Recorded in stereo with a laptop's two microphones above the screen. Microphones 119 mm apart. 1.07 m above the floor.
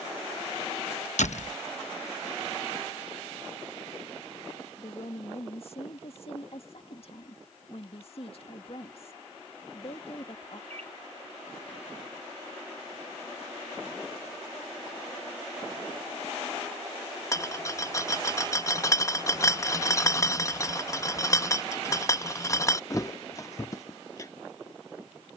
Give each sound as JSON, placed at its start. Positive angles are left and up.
{"t": 1.2, "sound": "a door slam", "side_deg": 80}
{"t": 4.8, "sound": "a woman speaking", "side_deg": 55}
{"t": 10.7, "sound": "a microwave", "side_deg": -60}
{"t": 17.3, "sound": "a rattle", "side_deg": 25}
{"t": 22.9, "sound": "a thud", "side_deg": 30}